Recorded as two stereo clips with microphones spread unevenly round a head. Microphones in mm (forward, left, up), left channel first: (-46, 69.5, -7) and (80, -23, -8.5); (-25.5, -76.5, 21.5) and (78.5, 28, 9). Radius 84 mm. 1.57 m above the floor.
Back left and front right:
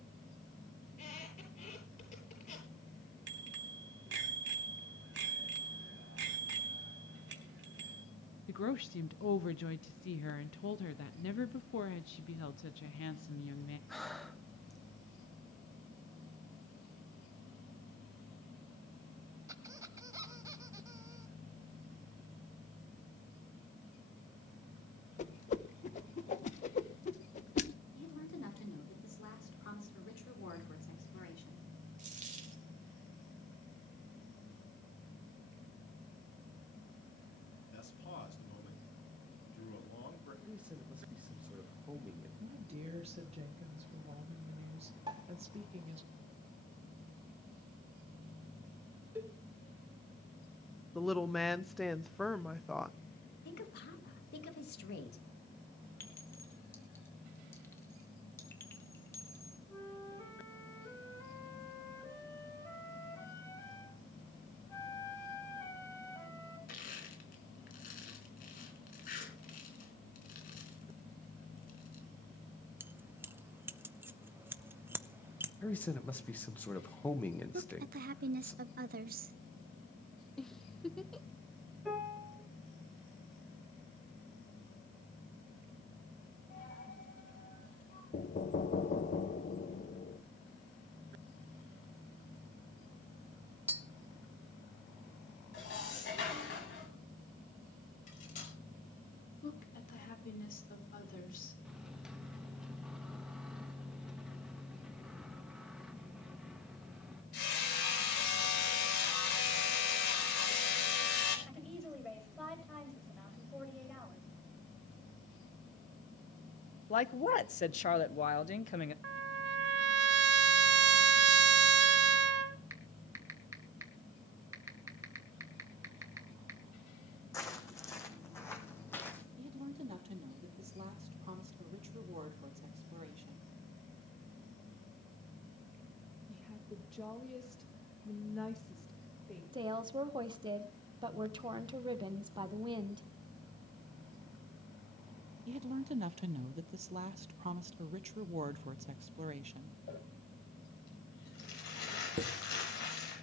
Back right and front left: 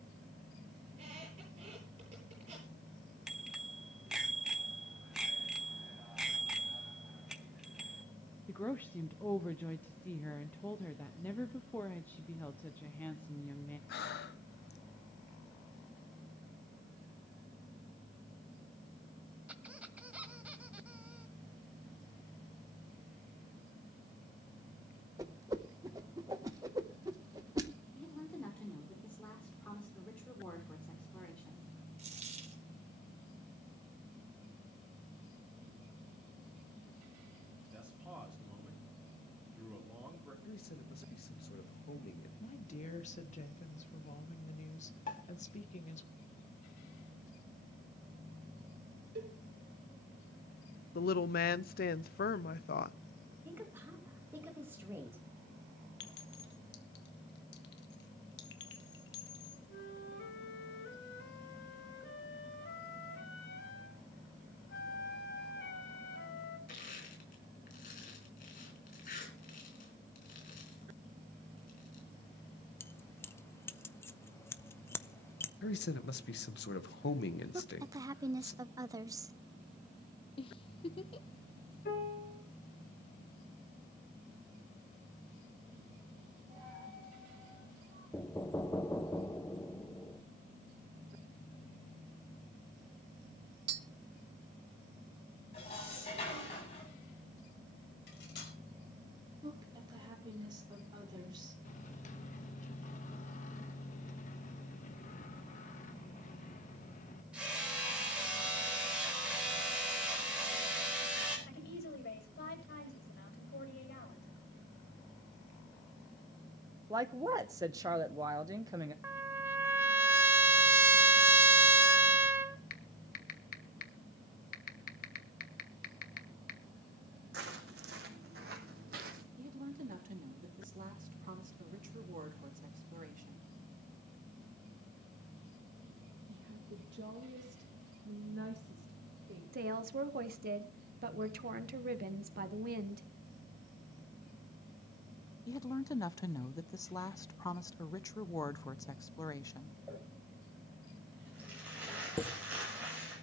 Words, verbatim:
The Groac'h seemed overjoyed to see her, and told her that never before had she beheld such a handsome young man. He had learned enough to know that this last promised a rich reward for its exploration. Bess paused a moment, drew a long breath. He said it must be some sort of homing. My dear, said Jenkins, revolving the news, and speaking as the little man stands firm, I thought. Think of Papa. Think of his strait. Harry said it must be some sort of homing instinct. Look at the happiness of others. Look at the happiness of others. Like what? Said Charlotte Wilding, coming up. He had learned enough to know that this last promised a rich reward for its exploration. He had the jolliest, the nicest face. Sails were hoisted, but were torn to ribbons by the wind. He had learned enough to know that this last promised a rich reward for its exploration.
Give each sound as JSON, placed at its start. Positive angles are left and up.
{"t": 0.9, "sound": "a squeak", "azimuth_deg": 105, "distance_m": 9.5}
{"t": 3.3, "sound": "a bicycle bell", "azimuth_deg": -40, "distance_m": 3.0}
{"t": 8.5, "sound": "a woman speaking", "azimuth_deg": 145, "distance_m": 0.6}
{"t": 13.9, "sound": "breathing", "azimuth_deg": -125, "distance_m": 0.7}
{"t": 19.5, "sound": "a squeak", "azimuth_deg": -35, "distance_m": 1.4}
{"t": 25.2, "sound": "a whoosh", "azimuth_deg": 115, "distance_m": 0.9}
{"t": 27.9, "sound": "a woman speaking", "azimuth_deg": 140, "distance_m": 5.5}
{"t": 32.0, "sound": "a dropped coin", "azimuth_deg": 0, "distance_m": 2.5}
{"t": 37.7, "sound": "a man speaking", "azimuth_deg": 130, "distance_m": 3.5}
{"t": 40.4, "sound": "a man speaking", "azimuth_deg": -120, "distance_m": 2.5}
{"t": 42.4, "sound": "a woman speaking", "azimuth_deg": -95, "distance_m": 1.6}
{"t": 45.1, "sound": "a pop", "azimuth_deg": -100, "distance_m": 2.5}
{"t": 49.1, "sound": "a cowbell", "azimuth_deg": 40, "distance_m": 3.5}
{"t": 51.0, "sound": "a woman speaking", "azimuth_deg": -125, "distance_m": 0.5}
{"t": 53.5, "sound": "a woman speaking", "azimuth_deg": 125, "distance_m": 2.5}
{"t": 56.0, "sound": "a clink", "azimuth_deg": -140, "distance_m": 1.8}
{"t": 59.7, "sound": "a flute", "azimuth_deg": -140, "distance_m": 8.5}
{"t": 66.7, "sound": "crushing", "azimuth_deg": -175, "distance_m": 4.0}
{"t": 72.8, "sound": "keys jangling", "azimuth_deg": -95, "distance_m": 0.6}
{"t": 75.6, "sound": "a man speaking", "azimuth_deg": -135, "distance_m": 1.3}
{"t": 77.5, "sound": "a woman speaking", "azimuth_deg": -25, "distance_m": 0.6}
{"t": 80.4, "sound": "a giggle", "azimuth_deg": -130, "distance_m": 0.5}
{"t": 81.8, "sound": "a piano", "azimuth_deg": -125, "distance_m": 4.5}
{"t": 86.5, "sound": "a dropped coin", "azimuth_deg": 115, "distance_m": 10.0}
{"t": 88.1, "sound": "knocking", "azimuth_deg": 160, "distance_m": 0.9}
{"t": 93.7, "sound": "tapping", "azimuth_deg": 40, "distance_m": 0.9}
{"t": 95.5, "sound": "dishes clattering", "azimuth_deg": 170, "distance_m": 7.5}
{"t": 98.1, "sound": "cutlery clinking", "azimuth_deg": -170, "distance_m": 6.0}
{"t": 99.4, "sound": "a woman speaking", "azimuth_deg": 115, "distance_m": 5.0}
{"t": 101.7, "sound": "a microwave", "azimuth_deg": -120, "distance_m": 1.1}
{"t": 107.3, "sound": "hammering", "azimuth_deg": 130, "distance_m": 4.5}
{"t": 111.5, "sound": "a woman speaking", "azimuth_deg": -130, "distance_m": 8.5}
{"t": 116.9, "sound": "a woman speaking", "azimuth_deg": 115, "distance_m": 0.8}
{"t": 119.0, "sound": "a trumpet", "azimuth_deg": -30, "distance_m": 1.1}
{"t": 122.7, "sound": "typing on a keyboard", "azimuth_deg": -110, "distance_m": 1.6}
{"t": 127.3, "sound": "footsteps", "azimuth_deg": 75, "distance_m": 4.0}
{"t": 129.4, "sound": "a woman speaking", "azimuth_deg": 15, "distance_m": 3.5}
{"t": 136.3, "sound": "a woman speaking", "azimuth_deg": 55, "distance_m": 2.5}
{"t": 139.5, "sound": "a woman speaking", "azimuth_deg": 25, "distance_m": 1.5}
{"t": 145.5, "sound": "a woman speaking", "azimuth_deg": -75, "distance_m": 0.5}
{"t": 149.9, "sound": "crumpling", "azimuth_deg": 125, "distance_m": 8.5}
{"t": 152.2, "sound": "a chime", "azimuth_deg": -65, "distance_m": 1.8}